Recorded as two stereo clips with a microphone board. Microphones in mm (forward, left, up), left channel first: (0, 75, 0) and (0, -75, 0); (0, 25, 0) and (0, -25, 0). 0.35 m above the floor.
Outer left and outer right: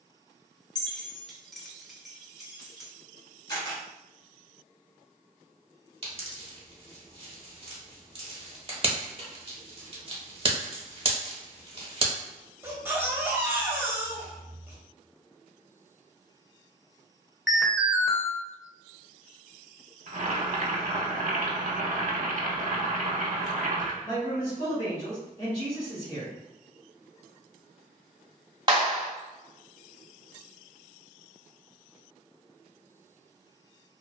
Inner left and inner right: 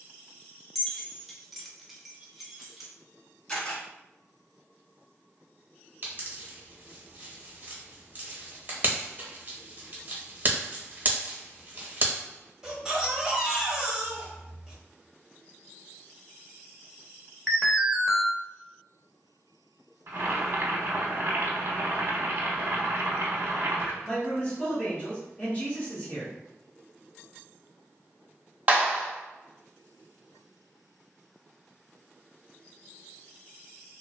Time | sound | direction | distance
0.8 | keys jangling | 5° left (ahead or behind) | 0.8 m
3.5 | a camera shutter | 25° left (ahead or behind) | 1.5 m
6.0 | a pop | 40° right (ahead or behind) | 0.9 m
12.6 | a baby crying | 15° right (ahead or behind) | 0.8 m
17.5 | an alarm | centre (ahead or behind) | 0.6 m
20.1 | boiling | 60° right (ahead or behind) | 0.5 m
24.0 | a man speaking | 20° left (ahead or behind) | 1.5 m
28.7 | a clap | 30° right (ahead or behind) | 1.7 m